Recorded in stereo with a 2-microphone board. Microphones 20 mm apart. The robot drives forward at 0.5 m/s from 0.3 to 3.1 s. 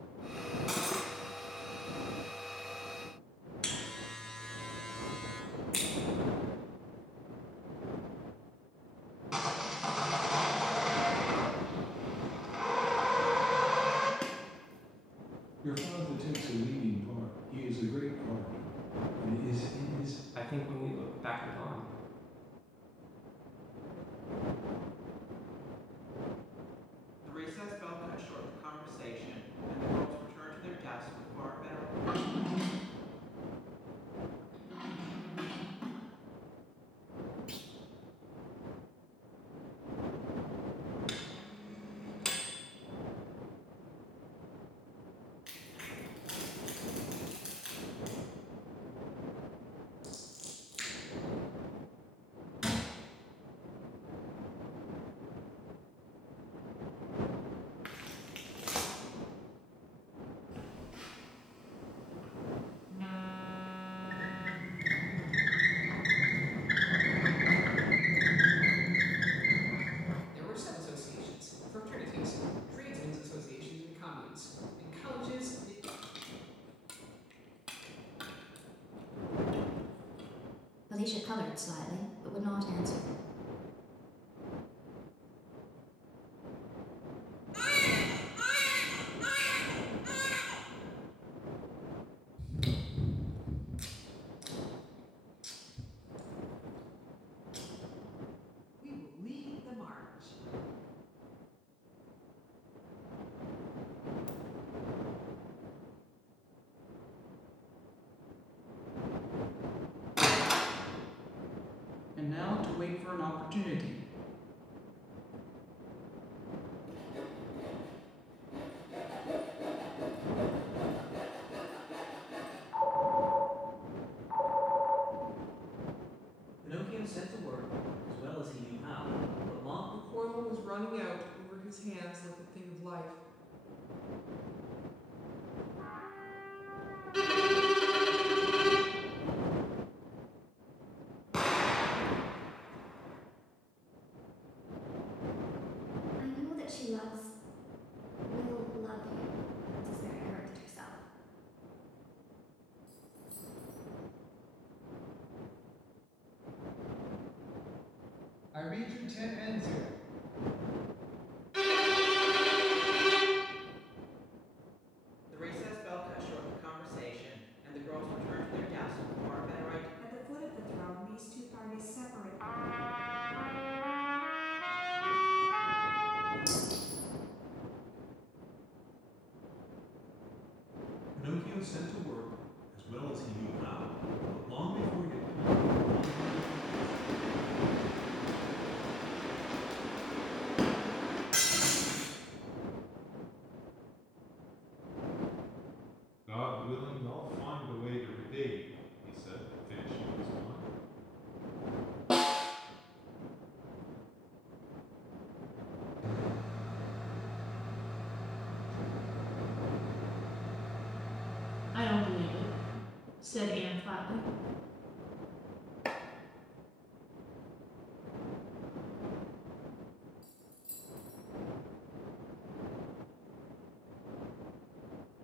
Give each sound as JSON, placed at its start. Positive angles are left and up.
{"t": 0.7, "sound": "cutlery clinking", "side_deg": -10, "distance_m": 0.6}
{"t": 3.6, "sound": "a buzzer", "side_deg": 40, "distance_m": 0.7}
{"t": 5.7, "sound": "scissors", "side_deg": 10, "distance_m": 2.5}
{"t": 9.3, "sound": "sawing", "side_deg": -20, "distance_m": 1.1}
{"t": 14.2, "sound": "chopping", "side_deg": 55, "distance_m": 1.1}
{"t": 15.6, "sound": "a man speaking", "side_deg": 20, "distance_m": 3.0}
{"t": 20.4, "sound": "a man speaking", "side_deg": -25, "distance_m": 1.8}
{"t": 27.3, "sound": "a woman speaking", "side_deg": 15, "distance_m": 1.7}
{"t": 31.9, "sound": "a drawer", "side_deg": -55, "distance_m": 2.0}
{"t": 37.5, "sound": "a clunk", "side_deg": -50, "distance_m": 0.6}
{"t": 41.1, "sound": "a microwave", "side_deg": 25, "distance_m": 1.0}
{"t": 45.5, "sound": "a crack", "side_deg": -35, "distance_m": 1.9}
{"t": 50.0, "sound": "scissors", "side_deg": 10, "distance_m": 2.5}
{"t": 52.6, "sound": "a gunshot", "side_deg": -30, "distance_m": 0.7}
{"t": 57.9, "sound": "footsteps", "side_deg": -70, "distance_m": 0.9}
{"t": 60.5, "sound": "a phone buzzing", "side_deg": -50, "distance_m": 1.5}
{"t": 64.1, "sound": "a squeak", "side_deg": 40, "distance_m": 0.7}
{"t": 70.3, "sound": "a man speaking", "side_deg": 5, "distance_m": 2.5}
{"t": 75.8, "sound": "crushing", "side_deg": -35, "distance_m": 1.0}
{"t": 80.9, "sound": "a woman speaking", "side_deg": 0, "distance_m": 1.3}
{"t": 87.5, "sound": "a baby crying", "side_deg": 45, "distance_m": 0.9}
{"t": 92.4, "sound": "chewing", "side_deg": -35, "distance_m": 1.0}
{"t": 98.8, "sound": "a woman speaking", "side_deg": 0, "distance_m": 1.0}
{"t": 104.3, "sound": "a ringtone", "side_deg": 30, "distance_m": 0.8}
{"t": 110.2, "sound": "a door slam", "side_deg": -15, "distance_m": 1.0}
{"t": 112.2, "sound": "a woman speaking", "side_deg": 15, "distance_m": 1.6}
{"t": 116.9, "sound": "sawing", "side_deg": 10, "distance_m": 2.0}
{"t": 122.7, "sound": "a phone ringing", "side_deg": -25, "distance_m": 1.8}
{"t": 126.6, "sound": "a man speaking", "side_deg": 20, "distance_m": 3.5}
{"t": 129.9, "sound": "a woman speaking", "side_deg": -25, "distance_m": 1.8}
{"t": 135.8, "sound": "a trumpet", "side_deg": -40, "distance_m": 2.0}
{"t": 137.1, "sound": "a violin", "side_deg": -25, "distance_m": 0.9}
{"t": 141.3, "sound": "an explosion", "side_deg": 30, "distance_m": 0.8}
{"t": 146.2, "sound": "a woman speaking", "side_deg": 35, "distance_m": 2.0}
{"t": 152.9, "sound": "keys jangling", "side_deg": 35, "distance_m": 3.0}
{"t": 158.5, "sound": "a woman speaking", "side_deg": -55, "distance_m": 2.5}
{"t": 161.5, "sound": "a violin", "side_deg": -20, "distance_m": 2.5}
{"t": 165.3, "sound": "a woman speaking", "side_deg": 5, "distance_m": 2.5}
{"t": 170.0, "sound": "a woman speaking", "side_deg": 30, "distance_m": 1.5}
{"t": 172.4, "sound": "a trumpet", "side_deg": 15, "distance_m": 0.7}
{"t": 176.5, "sound": "a clink", "side_deg": -55, "distance_m": 2.5}
{"t": 181.2, "sound": "a man speaking", "side_deg": 20, "distance_m": 2.5}
{"t": 186.0, "sound": "a pop", "side_deg": -20, "distance_m": 2.5}
{"t": 191.3, "sound": "breaking glass", "side_deg": 40, "distance_m": 2.5}
{"t": 196.3, "sound": "a man speaking", "side_deg": 35, "distance_m": 3.0}
{"t": 202.1, "sound": "a snare drum", "side_deg": -35, "distance_m": 0.8}
{"t": 206.0, "sound": "a microwave", "side_deg": 40, "distance_m": 2.5}
{"t": 211.7, "sound": "a woman speaking", "side_deg": 0, "distance_m": 1.9}
{"t": 215.8, "sound": "chopping", "side_deg": 65, "distance_m": 0.7}
{"t": 220.2, "sound": "keys jangling", "side_deg": -60, "distance_m": 1.7}